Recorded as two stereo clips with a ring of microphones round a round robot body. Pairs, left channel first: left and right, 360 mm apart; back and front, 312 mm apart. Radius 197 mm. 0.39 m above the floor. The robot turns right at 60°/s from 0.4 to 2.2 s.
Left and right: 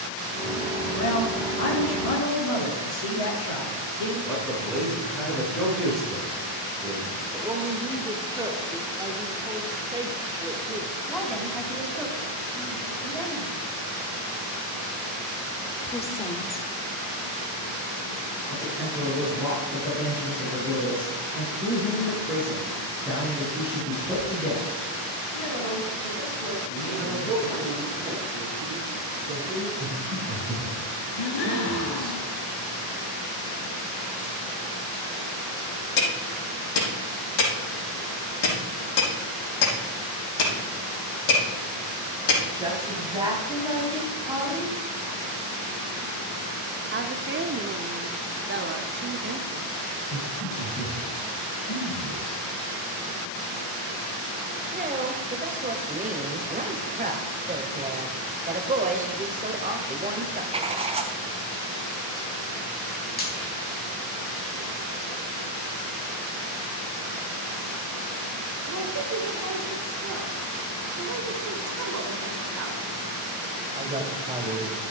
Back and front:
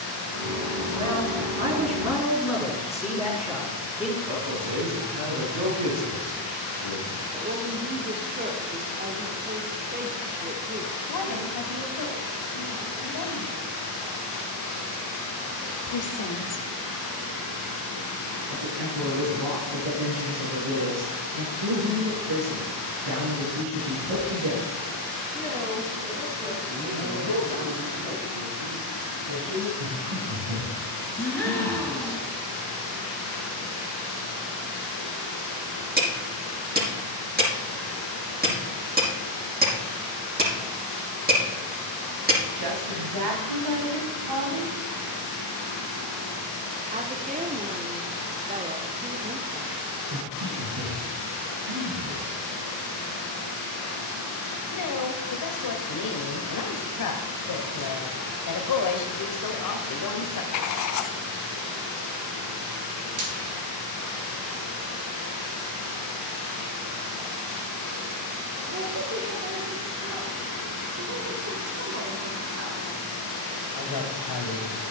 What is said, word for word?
Well, I wish my old mother could see that shot. It Buffalo Trace is kind of guilty of this. Well, we need this church because we hold faith with you. His saints. The temple was locked with the entrance of the widows, and two hundred persons, dying to see to be put to death. That's exactly the way it's called. As a family, there are two instances. Well, the best was me, and I'm surprised that, uh, that a boy should be so awfully one-sided. Well, what did you all this stuff? You never see trouble in this house. I got tired.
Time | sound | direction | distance
0.9 | a man speaking | 15° left | 5 m
4.2 | a man speaking | straight ahead | 6.5 m
7.3 | a woman speaking | 20° right | 1.5 m
11.1 | a woman speaking | straight behind | 2.5 m
15.9 | a woman speaking | 160° left | 1.7 m
18.5 | a man speaking | 5° right | 6.5 m
25.3 | a woman speaking | 65° left | 5.5 m
26.9 | a man speaking | 40° right | 7 m
29.8 | a man speaking | 20° right | 3.5 m
31.2 | a gasp | 95° left | 3.5 m
36.0 | hammering | 65° left | 6.5 m
42.5 | a woman speaking | 10° right | 2.5 m
46.9 | a woman speaking | 50° right | 1.0 m
50.1 | a man speaking | 35° left | 3.5 m
54.7 | a woman speaking | 160° right | 2.0 m
60.5 | writing | 160° right | 0.9 m
63.2 | frying | 25° left | 4 m
68.7 | a woman speaking | 50° right | 2 m
73.7 | a man speaking | 165° right | 2.5 m